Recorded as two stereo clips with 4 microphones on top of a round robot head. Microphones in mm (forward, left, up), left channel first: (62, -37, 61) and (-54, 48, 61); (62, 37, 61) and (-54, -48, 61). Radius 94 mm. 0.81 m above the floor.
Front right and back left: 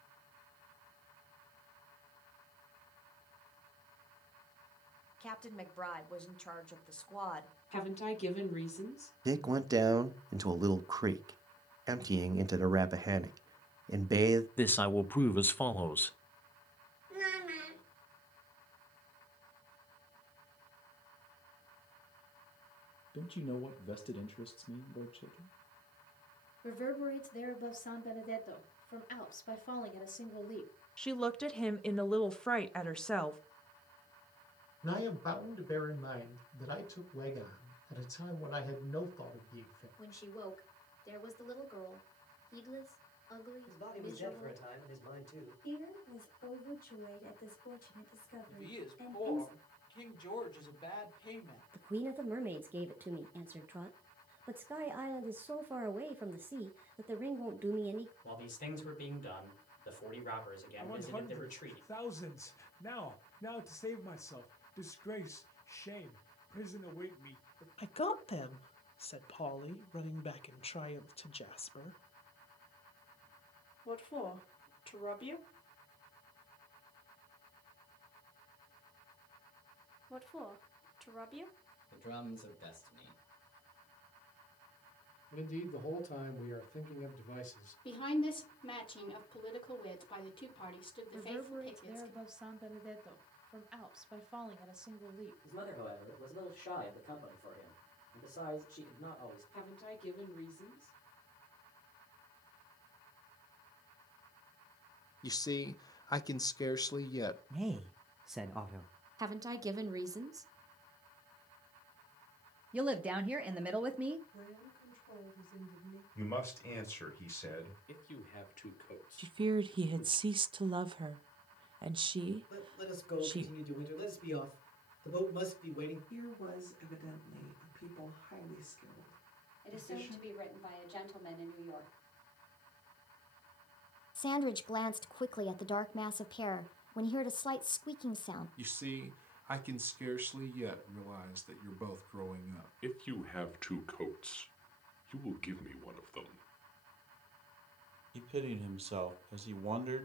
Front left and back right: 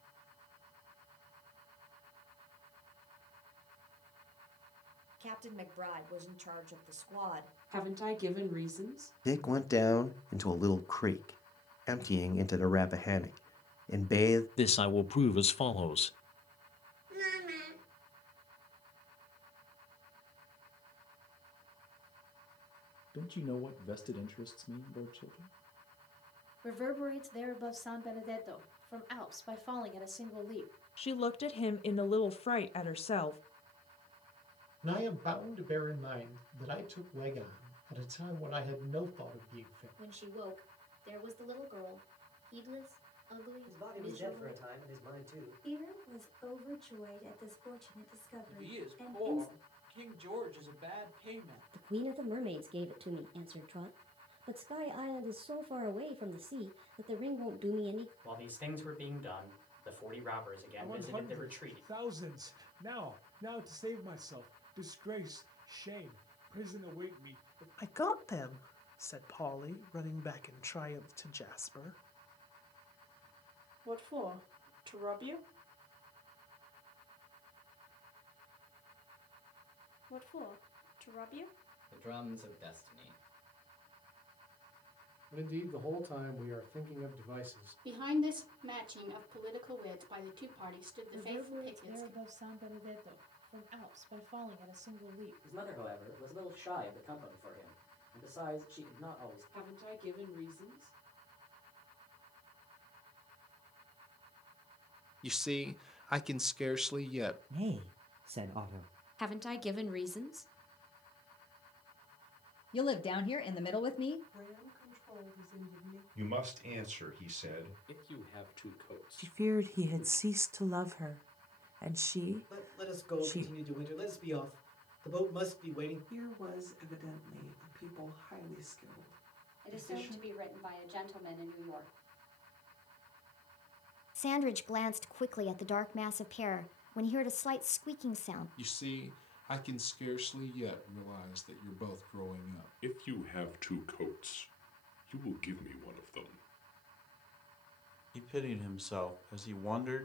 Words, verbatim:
Captain McBride was in charge of the squad. Haven't I given reasons? Dick went down into a little creek, emptying into the Rappahannock, and bathed. This I will prove as follows. Don't you know what vested interests mean, Lord Chiltern? Reverberates there above San Benedetto, from Alps, by falling at a single leap. She looked at him in a little fright at herself. And I am bound to bear in mind that I took Wegan at a time when I had no thought of being fit. When she woke, there was the little girl, heedless, ugly, his body was dead for a time, and his mind too. Ira was overjoyed at this fortunate discovery. If he is and poor, King George is a bad payman. The Queen of the Mermaids gave it to me, answered Trot. But Sky Island is so far away from the sea that the ring won't do me any. While these things were being done, the forty robbers again visited the retreat. Thousands. Now, now to save myself. Disgrace, shame, prison await me. I got them, said Polly, running back in triumph to Jasper. What for? To rob you? What for? To rob you? The drums of destiny. But indeed, the whole time we are thinking of devices. Behind this matching of political wits by the two parties stood the faithful pickets. There above San Benedetto, from Alps, by falling at a single leap. His mother, however, was a little shy of the company for him, and besides, she could not always. Haven't I given reasons? You see, I can scarcely yet. Nay, said Otto. Haven't I given reasons? You'll live down here in the middle with me? You must answer, he said. If you have two coats. She feared he had ceased to love her, and she... Let, let us go, she, continued De Winter. Let us be off. The boat must be waiting. Here was evidently a people highly skilled. It is certain to be written by a gentleman in New York. Sandridge glanced quickly at the dark mass of pear when he heard a slight squeaking sound. You see, I can scarcely yet realize that you're both growing up. If you have two coats, you will give me one of them. He pitied himself as he wondered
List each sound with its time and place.
5.2 s a woman speaking: 120° right, 1.3 m
7.7 s a woman speaking: 75° right, 2.5 m
9.2 s a man speaking: 95° left, 0.6 m
14.6 s a man speaking: 35° left, 0.6 m
17.1 s a child speaking: 135° right, 1.3 m
23.1 s a man speaking: 10° right, 1.0 m
26.6 s a woman speaking: 55° right, 2.5 m
31.0 s a woman speaking: 45° left, 0.7 m
34.8 s a man speaking: 100° right, 4 m
40.0 s a woman speaking: 105° right, 2.5 m
43.7 s a man speaking: 70° right, 3.5 m
45.6 s a woman speaking: 50° right, 2.5 m
48.5 s a woman speaking: 95° right, 2.5 m
51.7 s a woman speaking: 150° right, 0.9 m
58.2 s a man speaking: 65° right, 4 m
60.8 s a man speaking: 95° right, 0.9 m
67.8 s a woman speaking: 25° right, 0.8 m
73.8 s a woman speaking: 90° right, 2 m
80.1 s a woman speaking: 55° left, 1.0 m
81.9 s a man speaking: 65° right, 4 m
85.3 s a man speaking: 70° right, 2 m
87.8 s a woman speaking: 90° right, 3 m
91.1 s a woman speaking: 130° right, 1.4 m
95.4 s a man speaking: 65° right, 3 m
99.5 s a woman speaking: 90° right, 3.5 m
105.2 s a man speaking: 60° right, 0.5 m
107.5 s a man speaking: 130° right, 0.6 m
109.2 s a woman speaking: 130° left, 0.9 m
112.7 s a woman speaking: 65° left, 0.8 m
114.3 s a woman speaking: 60° right, 4.5 m
116.2 s a man speaking: 110° right, 2.5 m
117.9 s a man speaking: 20° right, 1.6 m
119.2 s a woman speaking: 160° left, 0.6 m
122.5 s a man speaking: 50° right, 3 m
126.1 s a woman speaking: 55° right, 2.5 m
129.6 s a woman speaking: 90° right, 6 m
134.2 s a woman speaking: 15° left, 0.5 m
138.6 s a man speaking: 70° left, 1.3 m
142.8 s a man speaking: 45° left, 1.1 m
148.1 s a man speaking: 130° left, 1.1 m